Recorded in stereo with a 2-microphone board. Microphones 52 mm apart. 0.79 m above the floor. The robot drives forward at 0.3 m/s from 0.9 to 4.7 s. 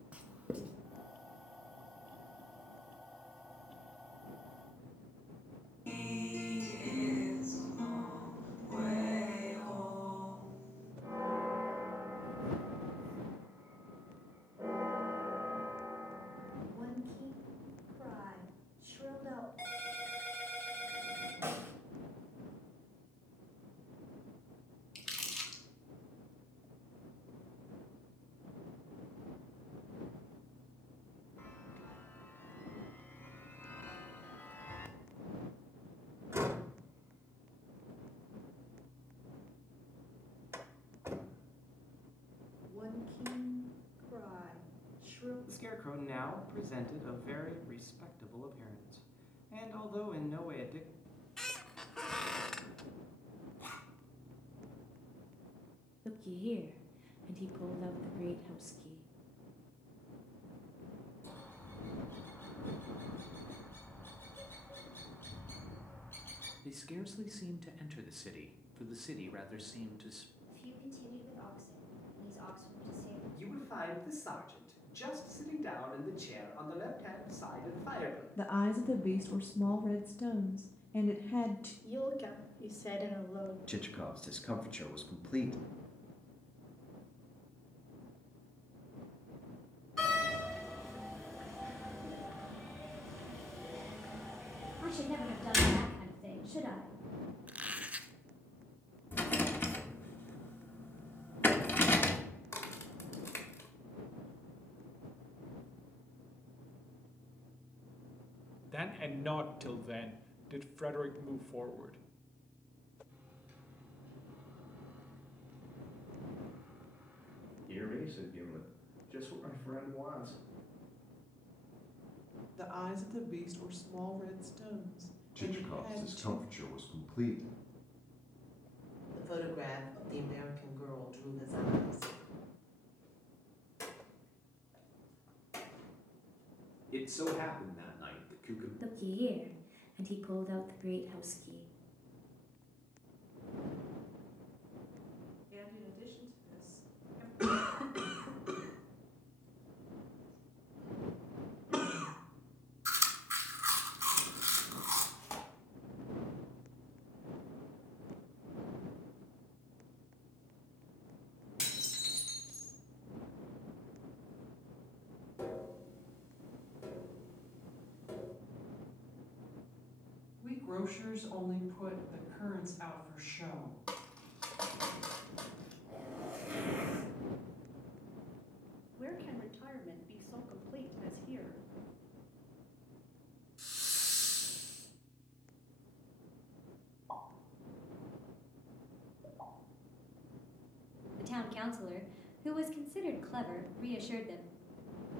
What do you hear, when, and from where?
0.1 s writing: 25° right (ahead or behind), 0.9 m
5.9 s a guitar: 45° left (ahead or behind), 2 m
11.0 s a bell: 65° right (ahead or behind), 2.5 m
16.7 s a woman speaking: 45° right (ahead or behind), 3 m
19.6 s a ringtone: 15° left (ahead or behind), 3 m
21.4 s a snare drum: 45° right (ahead or behind), 2 m
24.9 s crumpling: 10° left (ahead or behind), 1.8 m
31.4 s a chime: 45° left (ahead or behind), 0.8 m
36.3 s a door slam: 60° right (ahead or behind), 0.8 m
42.7 s a woman speaking: 30° right (ahead or behind), 2 m
45.5 s a man speaking: 40° left (ahead or behind), 1.3 m
51.0 s a squeak: 10° left (ahead or behind), 0.5 m
53.6 s a zipper: 40° left (ahead or behind), 2 m
56.0 s a woman speaking: 10° right (ahead or behind), 0.6 m
61.2 s a bird: 50° left (ahead or behind), 4 m
66.6 s a man speaking: 5° right (ahead or behind), 0.7 m
70.5 s a woman speaking: 55° left (ahead or behind), 3.5 m
73.3 s a man speaking: 70° left (ahead or behind), 2.5 m
78.4 s a woman speaking: 45° left (ahead or behind), 0.6 m
81.8 s a woman speaking: 80° left, 1.8 m
83.7 s a man speaking: 25° left (ahead or behind), 1.4 m
90.0 s a door slam: centre (ahead or behind), 5 m
94.8 s a woman speaking: centre (ahead or behind), 1.3 m
97.5 s a squeak: 30° right (ahead or behind), 0.6 m
99.1 s a rattle: 45° left (ahead or behind), 1.0 m
102.5 s a crack: 55° left (ahead or behind), 1.3 m
108.7 s a man speaking: centre (ahead or behind), 0.6 m
113.1 s a microwave: 30° right (ahead or behind), 2.5 m
117.7 s a man speaking: 30° left (ahead or behind), 1.8 m
122.6 s a woman speaking: 5° right (ahead or behind), 1.8 m
125.3 s a man speaking: 40° left (ahead or behind), 1.4 m
129.2 s a woman speaking: 65° left (ahead or behind), 3.5 m
132.0 s hammering: 75° left (ahead or behind), 3.5 m
136.9 s a man speaking: 65° left (ahead or behind), 1.3 m
138.8 s a woman speaking: 55° right (ahead or behind), 1.7 m
145.5 s a woman speaking: 55° right (ahead or behind), 3 m
147.4 s a cough: 20° right (ahead or behind), 1.5 m
152.8 s chewing: 65° right (ahead or behind), 1.5 m
155.2 s tearing paper: 60° left (ahead or behind), 1.9 m
161.6 s dishes clattering: 15° right (ahead or behind), 3 m
165.4 s tapping: 50° left (ahead or behind), 1.6 m
170.4 s a woman speaking: 55° left (ahead or behind), 5 m
173.9 s a dropped coin: 20° left (ahead or behind), 1.5 m
175.8 s a zipper: 25° right (ahead or behind), 2.5 m
178.9 s a woman speaking: 35° left (ahead or behind), 1.7 m
183.6 s a hiss: 5° left (ahead or behind), 5 m
187.1 s a pop: 25° left (ahead or behind), 2.5 m
191.2 s a woman speaking: 10° right (ahead or behind), 1.6 m